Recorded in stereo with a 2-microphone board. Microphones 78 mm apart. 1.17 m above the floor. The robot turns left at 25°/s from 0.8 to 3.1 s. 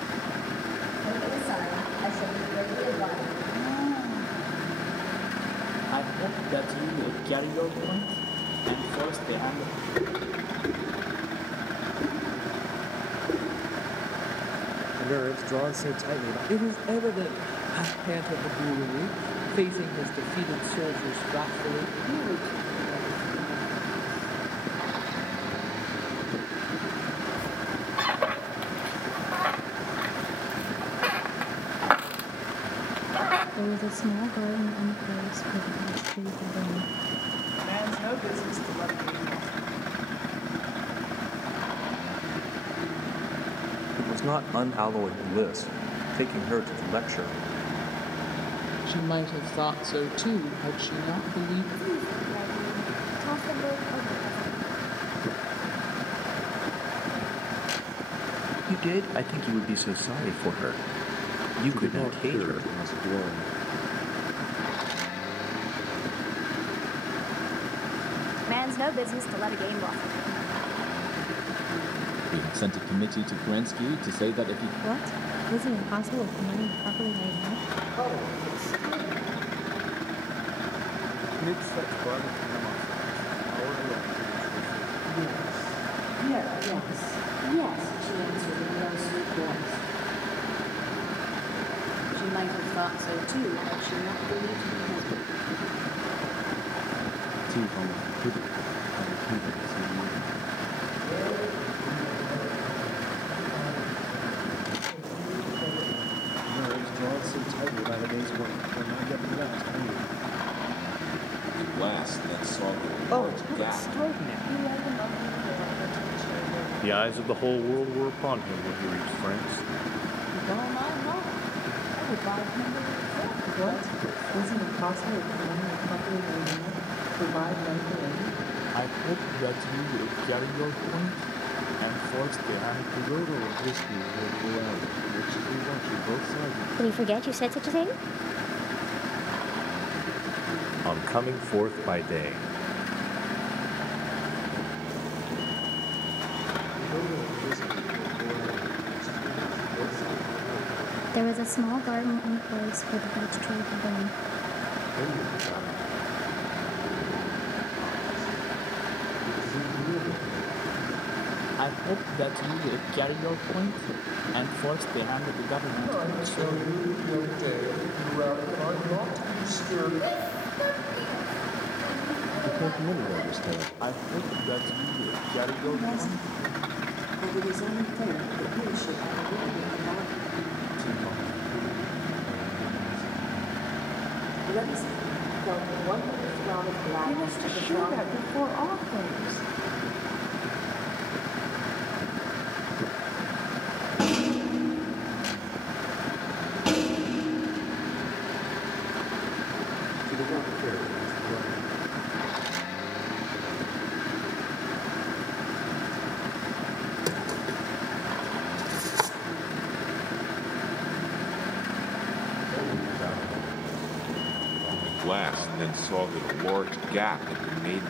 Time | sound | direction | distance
1.1 | a woman speaking | 160° left | 7.5 m
3.4 | a blender | 60° left (ahead or behind) | 1.9 m
5.9 | a woman speaking | 70° left (ahead or behind) | 2.5 m
8.7 | a whoosh | 20° right (ahead or behind) | 5.5 m
15.0 | a man speaking | 40° right (ahead or behind) | 0.8 m
16.5 | a woman speaking | 25° right (ahead or behind) | 1.1 m
22.0 | a woman speaking | 20° right (ahead or behind) | 2.5 m
27.4 | a squeak | 20° right (ahead or behind) | 1.2 m
33.5 | a woman speaking | 50° left (ahead or behind) | 0.8 m
37.6 | a woman speaking | 40° left (ahead or behind) | 3 m
44.0 | a man speaking | 45° right (ahead or behind) | 1.0 m
48.9 | a woman speaking | 75° left (ahead or behind) | 1.1 m
51.8 | a woman speaking | 60° left (ahead or behind) | 2.5 m
58.7 | a man speaking | 25° right (ahead or behind) | 0.8 m
61.7 | a man speaking | 55° left (ahead or behind) | 1.0 m
68.5 | a woman speaking | 35° right (ahead or behind) | 0.7 m
72.3 | a man speaking | 70° right (ahead or behind) | 0.5 m
74.8 | a woman speaking | 5° right (ahead or behind) | 1.3 m
78.0 | a man speaking | 55° left (ahead or behind) | 4.5 m
81.4 | a man speaking | 30° right (ahead or behind) | 0.9 m
85.0 | a woman speaking | centre (ahead or behind) | 3.5 m
86.6 | a woman speaking | 45° right (ahead or behind) | 3.5 m
92.1 | a woman speaking | 30° right (ahead or behind) | 2.5 m
97.5 | a man speaking | 65° left (ahead or behind) | 1.1 m
100.9 | a man speaking | 30° left (ahead or behind) | 5.5 m
106.4 | a man speaking | 90° right | 1.6 m
111.5 | a man speaking | 80° left | 2.5 m
113.1 | a man speaking | 5° left (ahead or behind) | 0.5 m
114.5 | a woman speaking | 70° left (ahead or behind) | 3 m
116.8 | a man speaking | 25° left (ahead or behind) | 0.8 m
120.3 | a woman speaking | 70° left (ahead or behind) | 1.2 m
123.6 | a woman speaking | 30° left (ahead or behind) | 3 m
128.7 | a woman speaking | 65° left (ahead or behind) | 0.6 m
132.9 | a man speaking | 70° left (ahead or behind) | 0.6 m
136.8 | a woman speaking | centre (ahead or behind) | 0.5 m
140.8 | a man speaking | 35° right (ahead or behind) | 0.8 m
146.8 | a man speaking | 50° left (ahead or behind) | 3.5 m
151.1 | a woman speaking | 30° left (ahead or behind) | 1.2 m
154.9 | a man speaking | 55° left (ahead or behind) | 3.5 m
161.6 | a woman speaking | 85° left | 0.8 m
165.7 | a man speaking | 60° right (ahead or behind) | 4 m
170.0 | a shout | 45° left (ahead or behind) | 6 m
172.3 | a man speaking | 60° right (ahead or behind) | 1.0 m
173.8 | a woman speaking | 65° left (ahead or behind) | 1.1 m
175.6 | a woman speaking | 45° left (ahead or behind) | 3.5 m
180.8 | a man speaking | 80° left | 5 m
184.5 | a woman speaking | 35° right (ahead or behind) | 4.5 m
187.1 | a woman speaking | 20° left (ahead or behind) | 2.5 m
194.0 | a rattle | 5° right (ahead or behind) | 0.9 m
200.1 | a man speaking | 40° left (ahead or behind) | 2.5 m
207.1 | a drawer | 60° right (ahead or behind) | 1.8 m
212.4 | a man speaking | 10° right (ahead or behind) | 6 m
214.7 | a man speaking | 20° right (ahead or behind) | 1.0 m